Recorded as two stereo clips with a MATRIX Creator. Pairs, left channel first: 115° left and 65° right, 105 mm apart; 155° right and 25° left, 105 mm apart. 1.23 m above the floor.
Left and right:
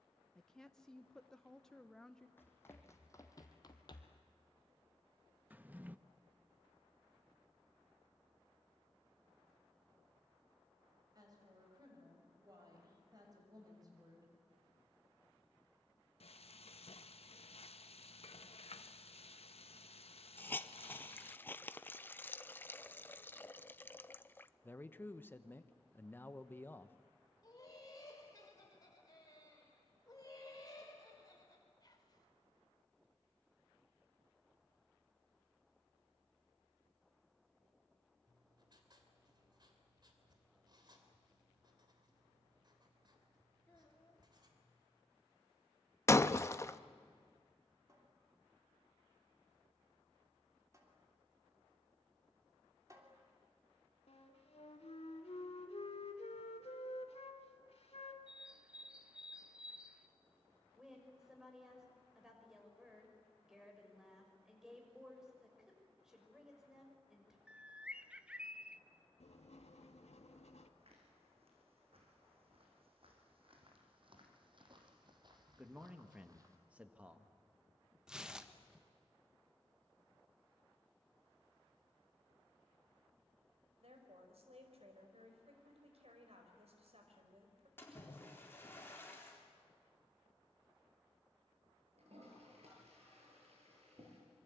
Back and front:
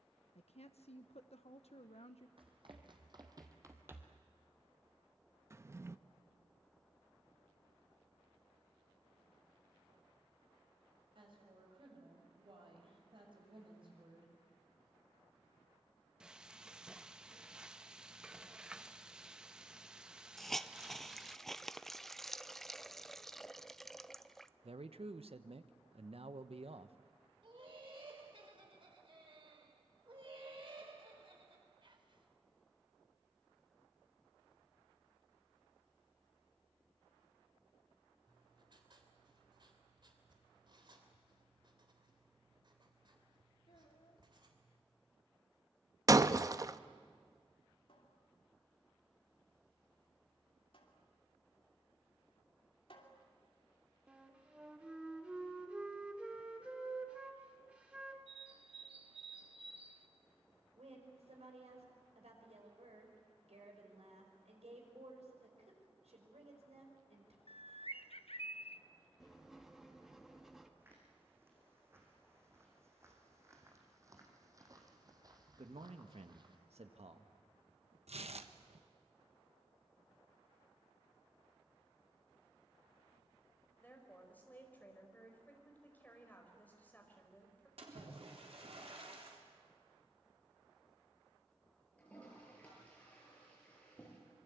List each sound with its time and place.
0.3 s a woman speaking: 165° right, 0.8 m
2.4 s running footsteps: 45° left, 3 m; by 4.2 s 100° left, 1.8 m
5.5 s a drawer: 10° right, 0.5 m
11.2 s a woman speaking: 15° right, 6 m
16.2 s frying: 105° left, 0.8 m
20.4 s a hiss: 125° left, 0.5 m
24.6 s a man speaking: 40° left, 1.0 m
27.4 s laughter: 60° left, 5.5 m
31.8 s whispering: 60° left, 4 m
38.3 s writing: 20° right, 3 m
43.7 s a child speaking: straight behind, 2.5 m
46.1 s breaking glass: 60° left, 0.6 m
47.9 s a cupboard door: 125° right, 3 m
54.1 s a flute: 100° left, 2.5 m
58.3 s a bird: 10° left, 1.3 m
60.8 s a woman speaking: 15° left, 6 m
67.5 s a bird: 145° right, 0.7 m
69.2 s writing: 110° left, 1.7 m
70.8 s footsteps: 50° right, 5.5 m; by 76.6 s 15° right, 2.5 m
75.6 s a man speaking: 10° left, 1.6 m
78.1 s tearing paper: 15° left, 1.1 m
83.8 s a woman speaking: 85° right, 4.5 m
87.8 s a splash: 45° left, 4 m
92.0 s a toilet flushing: 80° right, 7.5 m